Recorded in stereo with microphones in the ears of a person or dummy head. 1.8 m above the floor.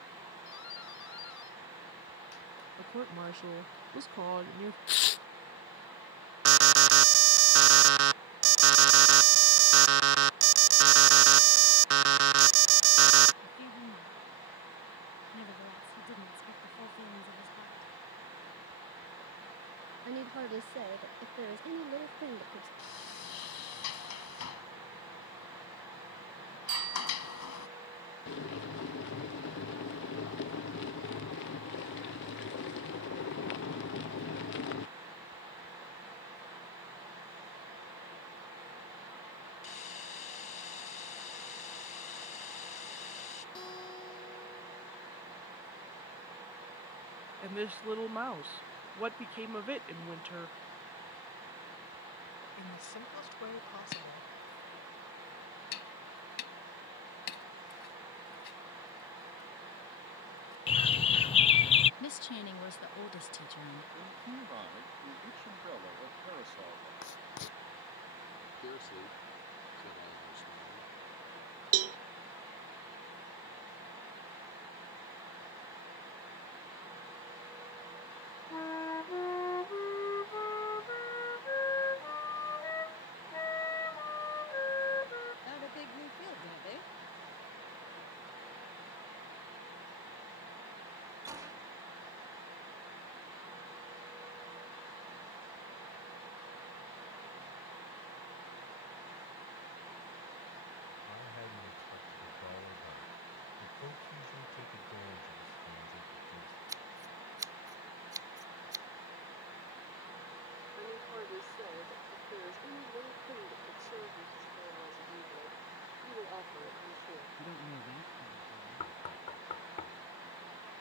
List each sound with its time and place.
0.5 s a doorbell: 85° left
2.8 s a woman speaking: 70° right (ahead or behind)
4.9 s tearing paper: 60° left (ahead or behind)
6.5 s an alarm: 70° right (ahead or behind)
13.4 s a woman speaking: 65° left (ahead or behind)
20.1 s a woman speaking: 65° right (ahead or behind)
22.8 s a sliding door: 80° left
26.7 s a bicycle bell: 80° right
28.3 s boiling: 55° left (ahead or behind)
39.6 s a hiss: 35° left (ahead or behind)
43.5 s a guitar: 25° left (ahead or behind)
47.4 s a woman speaking: 10° right (ahead or behind)
52.6 s a woman speaking: 85° left
53.9 s chopping: 50° left (ahead or behind)
60.7 s a bird: 25° left (ahead or behind)
62.0 s a woman speaking: 70° left (ahead or behind)
63.9 s a man speaking: 30° right (ahead or behind)
67.0 s writing: 55° left (ahead or behind)
68.6 s a man speaking: 45° left (ahead or behind)
71.7 s a cowbell: 45° right (ahead or behind)
78.5 s a flute: 15° left (ahead or behind)
85.5 s a woman speaking: 35° left (ahead or behind)
91.2 s a gunshot: 20° right (ahead or behind)
101.0 s a man speaking: 60° left (ahead or behind)
106.7 s scissors: 15° right (ahead or behind)
110.8 s a woman speaking: 15° right (ahead or behind)
117.4 s a man speaking: 30° left (ahead or behind)
118.8 s knocking: 30° left (ahead or behind)